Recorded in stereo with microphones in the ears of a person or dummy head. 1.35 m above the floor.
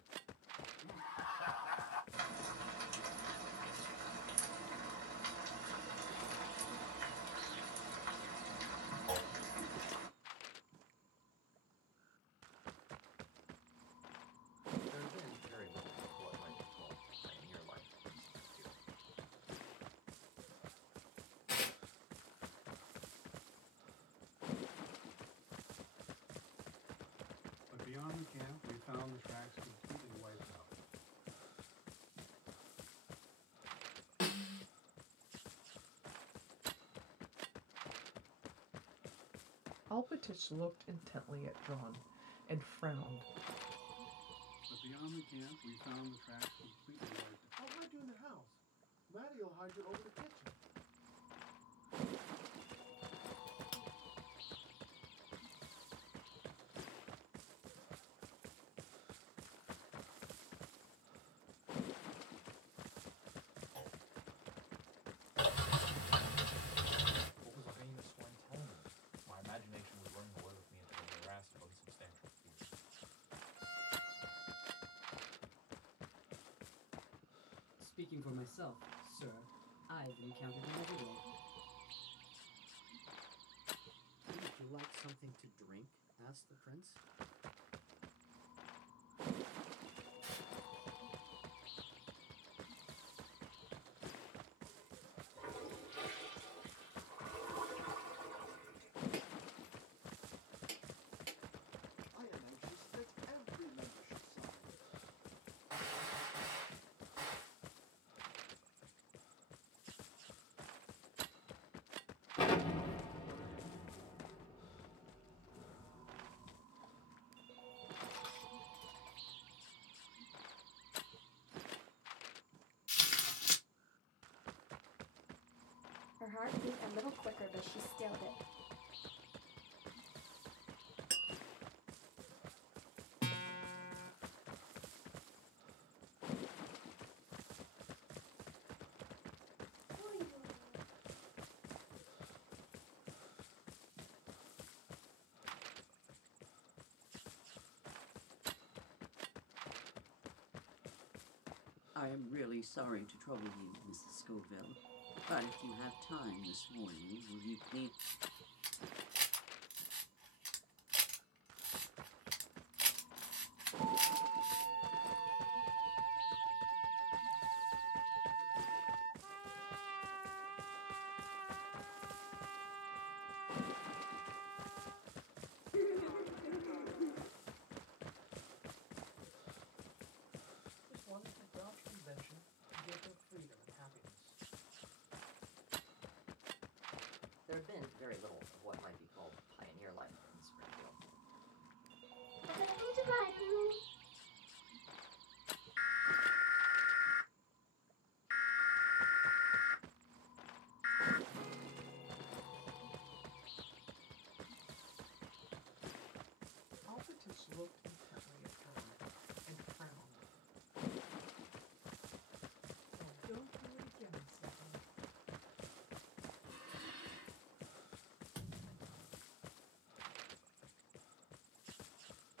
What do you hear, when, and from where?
0.8 s laughter: 45° left (ahead or behind), 0.8 m; by 2.0 s 60° left (ahead or behind), 0.5 m
2.1 s frying: 40° right (ahead or behind), 1.3 m
9.1 s a clunk: 10° right (ahead or behind), 1.5 m
14.9 s a man speaking: 5° left (ahead or behind), 1.5 m
21.5 s tearing paper: 45° left (ahead or behind), 0.5 m
27.7 s a man speaking: centre (ahead or behind), 1.6 m
34.2 s a snare drum: 40° left (ahead or behind), 0.8 m
39.9 s a woman speaking: 15° right (ahead or behind), 0.5 m
44.7 s a man speaking: 70° left (ahead or behind), 1.0 m
47.6 s a man speaking: 10° right (ahead or behind), 1.2 m
53.5 s a crack: 20° left (ahead or behind), 0.6 m
63.8 s a clunk: 5° right (ahead or behind), 1.0 m
65.4 s a bird: 50° left (ahead or behind), 1.6 m
67.4 s a man speaking: 10° left (ahead or behind), 1.4 m
73.6 s a violin: 65° right (ahead or behind), 0.9 m
77.8 s a man speaking: 85° left, 0.7 m
84.3 s a man speaking: 55° right (ahead or behind), 0.7 m
90.2 s tearing paper: 30° right (ahead or behind), 1.4 m
93.5 s a toilet flushing: 10° right (ahead or behind), 1.6 m
99.1 s chopping: 20° right (ahead or behind), 1.0 m
102.1 s a man speaking: 70° left (ahead or behind), 1.0 m
105.7 s a gunshot: 15° right (ahead or behind), 1.6 m
112.4 s an explosion: 25° left (ahead or behind), 0.8 m
116.8 s a dropped coin: 5° right (ahead or behind), 0.9 m
122.9 s tearing paper: 35° left (ahead or behind), 0.6 m
126.2 s a woman speaking: 10° left (ahead or behind), 1.0 m
131.1 s tapping: 35° right (ahead or behind), 1.4 m
133.2 s a guitar: 25° left (ahead or behind), 0.7 m
140.0 s a child speaking: 5° right (ahead or behind), 1.5 m
145.5 s crushing: 50° left (ahead or behind), 0.6 m
151.9 s a woman speaking: 60° left (ahead or behind), 0.7 m
158.0 s a camera shutter: 5° right (ahead or behind), 0.7 m
163.8 s a flute: 45° right (ahead or behind), 0.6 m
169.2 s a trumpet: 5° left (ahead or behind), 0.6 m
175.7 s laughter: 70° left (ahead or behind), 0.5 m
180.9 s a man speaking: 5° right (ahead or behind), 1.4 m
187.5 s a man speaking: 25° right (ahead or behind), 1.2 m
192.5 s singing: 65° right (ahead or behind), 0.8 m
195.8 s an alarm: 50° left (ahead or behind), 0.6 m
201.3 s a guitar: 35° left (ahead or behind), 0.6 m
206.9 s a woman speaking: centre (ahead or behind), 1.7 m
213.0 s a woman speaking: 30° left (ahead or behind), 1.1 m
216.4 s dishes clattering: 20° right (ahead or behind), 1.0 m
218.3 s a thud: 15° right (ahead or behind), 1.0 m